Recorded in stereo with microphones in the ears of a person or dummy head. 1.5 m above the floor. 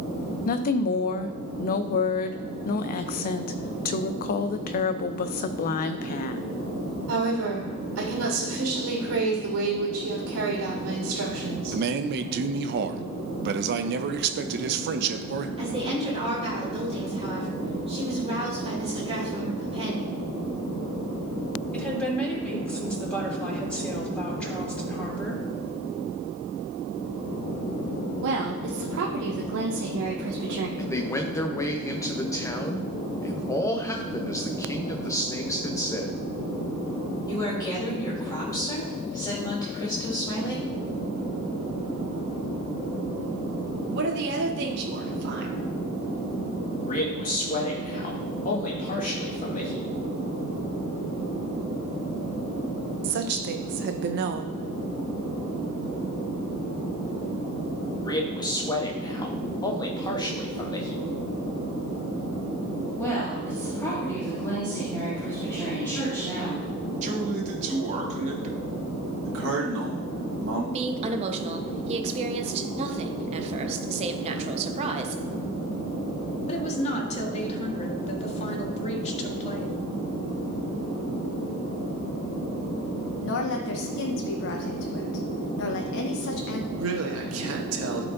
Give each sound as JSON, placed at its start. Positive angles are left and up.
{"t": 0.5, "sound": "a woman speaking", "side_deg": 55, "distance_m": 0.5}
{"t": 7.1, "sound": "a woman speaking", "side_deg": -90, "distance_m": 1.7}
{"t": 11.7, "sound": "a man speaking", "side_deg": -60, "distance_m": 0.7}
{"t": 15.6, "sound": "a woman speaking", "side_deg": -25, "distance_m": 3.0}
{"t": 21.7, "sound": "a woman speaking", "side_deg": 5, "distance_m": 3.0}
{"t": 28.2, "sound": "a woman speaking", "side_deg": -65, "distance_m": 0.7}
{"t": 30.8, "sound": "a man speaking", "side_deg": 20, "distance_m": 0.9}
{"t": 37.3, "sound": "a woman speaking", "side_deg": 20, "distance_m": 3.5}
{"t": 43.9, "sound": "a woman speaking", "side_deg": -65, "distance_m": 1.5}
{"t": 46.9, "sound": "a man speaking", "side_deg": 45, "distance_m": 1.6}
{"t": 53.0, "sound": "a woman speaking", "side_deg": -55, "distance_m": 0.7}
{"t": 58.0, "sound": "a man speaking", "side_deg": 20, "distance_m": 1.1}
{"t": 63.0, "sound": "a woman speaking", "side_deg": 15, "distance_m": 2.0}
{"t": 67.0, "sound": "a man speaking", "side_deg": -40, "distance_m": 1.7}
{"t": 69.2, "sound": "a man speaking", "side_deg": -75, "distance_m": 1.4}
{"t": 70.7, "sound": "a woman speaking", "side_deg": -35, "distance_m": 1.0}
{"t": 76.5, "sound": "a woman speaking", "side_deg": 35, "distance_m": 1.5}
{"t": 83.2, "sound": "a woman speaking", "side_deg": 70, "distance_m": 1.1}
{"t": 86.8, "sound": "a man speaking", "side_deg": -85, "distance_m": 1.0}